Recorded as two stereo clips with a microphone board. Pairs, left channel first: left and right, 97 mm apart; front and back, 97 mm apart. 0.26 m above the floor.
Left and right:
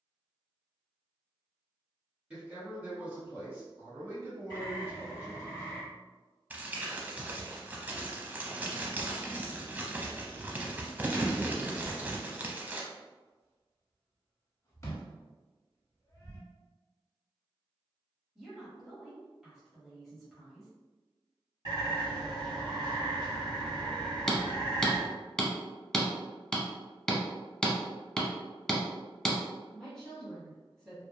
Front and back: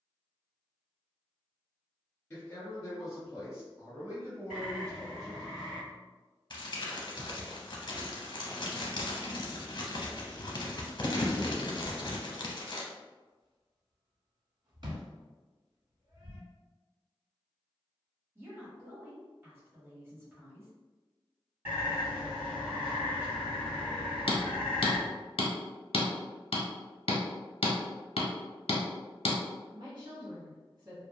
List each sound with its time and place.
2.3 s a man speaking: 25° right, 1.5 m; by 5.4 s 155° right, 2 m
4.5 s a bird: 115° left, 1.6 m
6.5 s crumpling: 20° right, 0.6 m
11.8 s a thud: 145° left, 1.1 m
18.4 s a woman speaking: 170° right, 1.0 m
21.6 s a bird: 110° right, 1.8 m
24.3 s hammering: 5° left, 0.6 m
29.7 s a woman speaking: 175° left, 1.5 m